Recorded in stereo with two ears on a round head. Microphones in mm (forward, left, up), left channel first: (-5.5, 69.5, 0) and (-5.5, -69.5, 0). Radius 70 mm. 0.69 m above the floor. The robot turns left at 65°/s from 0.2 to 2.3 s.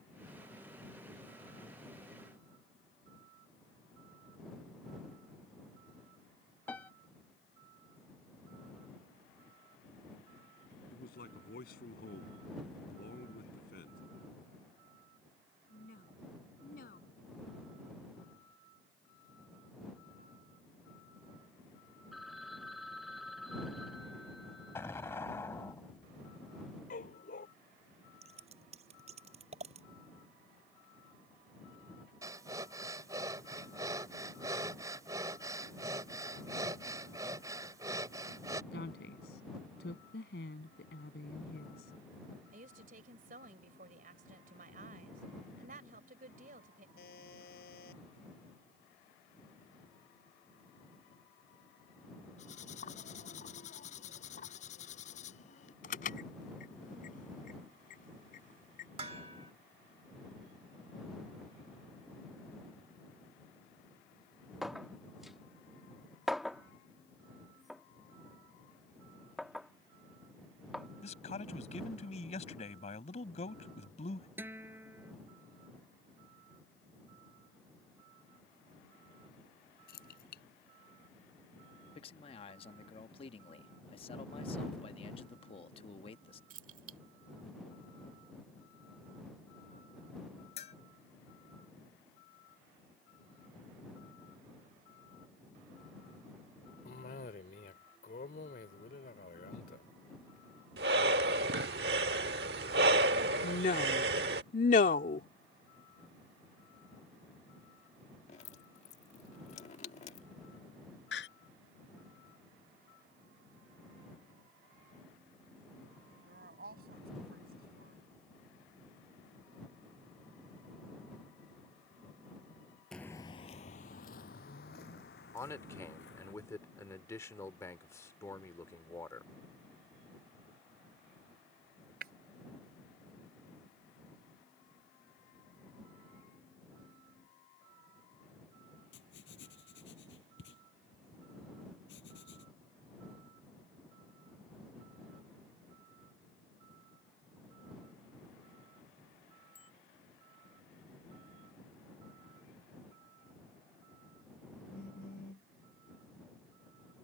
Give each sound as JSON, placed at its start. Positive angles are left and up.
{"t": 6.7, "sound": "a piano", "side_deg": 10}
{"t": 10.9, "sound": "a man speaking", "side_deg": 70}
{"t": 15.7, "sound": "a woman speaking", "side_deg": 60}
{"t": 22.1, "sound": "a phone ringing", "side_deg": 0}
{"t": 24.8, "sound": "an explosion", "side_deg": 15}
{"t": 26.9, "sound": "a dog barking", "side_deg": 55}
{"t": 28.2, "sound": "scissors", "side_deg": -45}
{"t": 32.2, "sound": "breathing", "side_deg": -20}
{"t": 38.7, "sound": "a woman speaking", "side_deg": 70}
{"t": 42.5, "sound": "a woman speaking", "side_deg": -55}
{"t": 47.0, "sound": "a buzzer", "side_deg": 65}
{"t": 52.4, "sound": "cutlery clinking", "side_deg": 50}
{"t": 55.8, "sound": "an alarm", "side_deg": 50}
{"t": 59.0, "sound": "dishes clattering", "side_deg": -35}
{"t": 64.6, "sound": "a clink", "side_deg": 0}
{"t": 71.0, "sound": "a man speaking", "side_deg": 45}
{"t": 74.4, "sound": "a guitar", "side_deg": -15}
{"t": 79.9, "sound": "keys jangling", "side_deg": 65}
{"t": 82.0, "sound": "a man speaking", "side_deg": 35}
{"t": 86.5, "sound": "keys jangling", "side_deg": -60}
{"t": 90.6, "sound": "a bell", "side_deg": 45}
{"t": 96.8, "sound": "a cough", "side_deg": 55}
{"t": 100.8, "sound": "breathing", "side_deg": -75}
{"t": 103.4, "sound": "a woman speaking", "side_deg": 55}
{"t": 108.3, "sound": "dripping", "side_deg": 45}
{"t": 111.1, "sound": "a door slam", "side_deg": 80}
{"t": 116.3, "sound": "a woman speaking", "side_deg": -65}
{"t": 122.9, "sound": "footsteps", "side_deg": 5}
{"t": 125.3, "sound": "a man speaking", "side_deg": 20}
{"t": 132.0, "sound": "breaking glass", "side_deg": -65}
{"t": 138.9, "sound": "writing", "side_deg": 85}
{"t": 149.6, "sound": "a bicycle bell", "side_deg": 40}
{"t": 154.7, "sound": "a phone buzzing", "side_deg": 65}